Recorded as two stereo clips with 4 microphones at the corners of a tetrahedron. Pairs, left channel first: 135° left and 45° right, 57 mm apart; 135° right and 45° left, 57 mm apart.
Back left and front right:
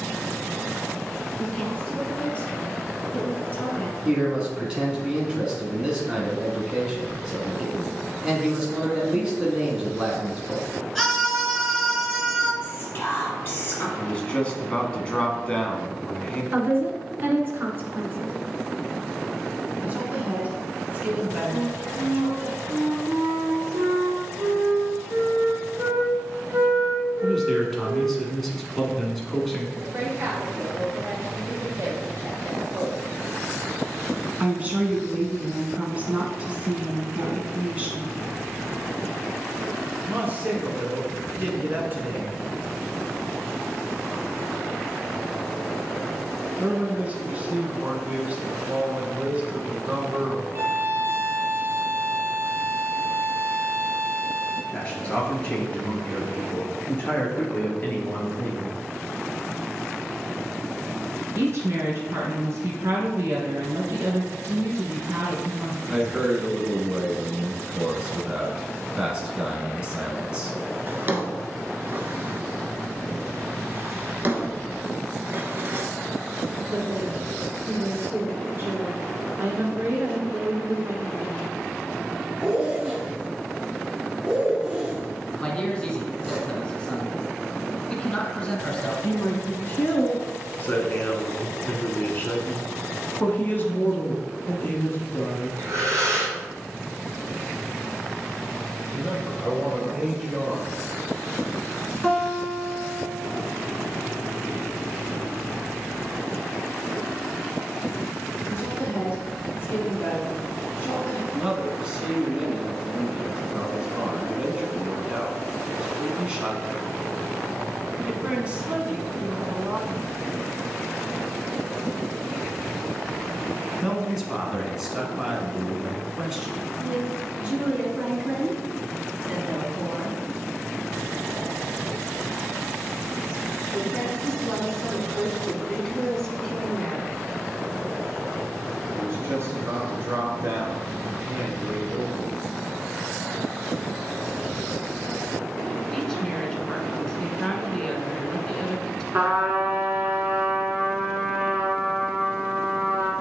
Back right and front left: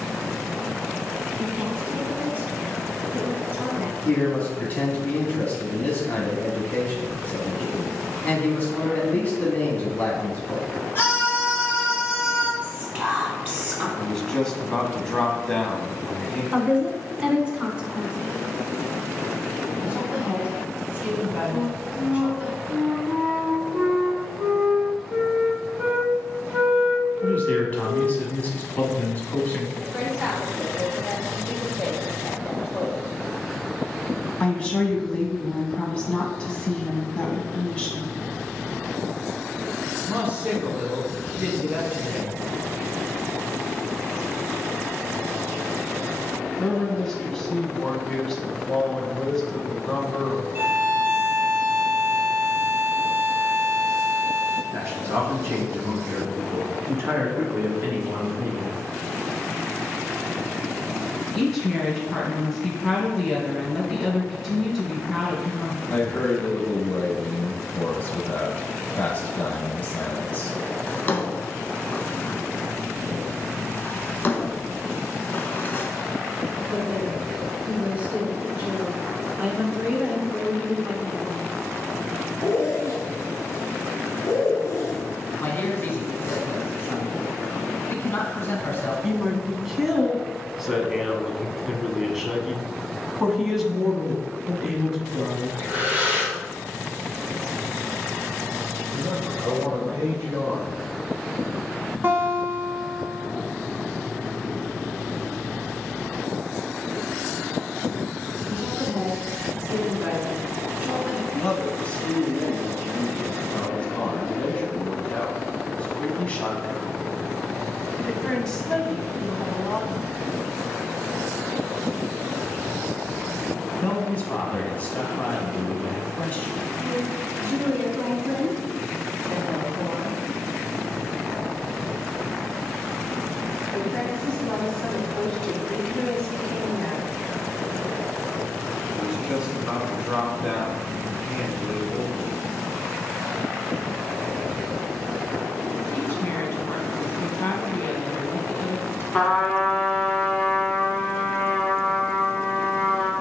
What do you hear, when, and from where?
1.4 s a woman speaking: 80° left, 1.5 m
4.0 s a man speaking: 105° right, 1.4 m
10.9 s a scream: 140° right, 2 m
12.6 s whispering: 95° left, 2.5 m
14.0 s a man speaking: 165° left, 1.1 m
16.5 s a woman speaking: 20° right, 1.4 m
19.8 s a woman speaking: 10° right, 1.9 m
21.5 s a flute: 20° right, 1.6 m
27.2 s a man speaking: 140° right, 1.4 m
29.8 s a woman speaking: 25° right, 2 m
34.4 s a woman speaking: 80° right, 1.5 m
40.1 s a man speaking: 10° right, 2 m
46.6 s a man speaking: 60° right, 1.3 m
50.5 s a violin: 5° right, 0.9 m
54.7 s a man speaking: 75° left, 2.5 m
61.4 s a woman speaking: 50° right, 2 m
65.9 s a man speaking: 105° right, 1.1 m
70.9 s a drawer: 85° right, 0.9 m
76.7 s a woman speaking: 15° right, 2 m
82.4 s a zipper: 105° right, 1.8 m
85.4 s a man speaking: 160° right, 1.7 m
89.0 s a man speaking: 125° left, 1.2 m
95.6 s breathing: 15° right, 2.0 m
98.9 s a man speaking: 45° left, 3 m
102.0 s a guitar: 70° left, 1.4 m
108.5 s a woman speaking: 95° left, 2.5 m
111.3 s a man speaking: 95° right, 1.3 m
118.0 s a woman speaking: 70° right, 1.1 m
123.8 s a man speaking: 115° right, 1.4 m
126.8 s a woman speaking: 25° left, 2.5 m
133.7 s a woman speaking: 165° right, 1.6 m
138.9 s a man speaking: 25° right, 2 m
145.9 s a woman speaking: 150° right, 1.4 m
149.1 s a trumpet: 70° right, 1.7 m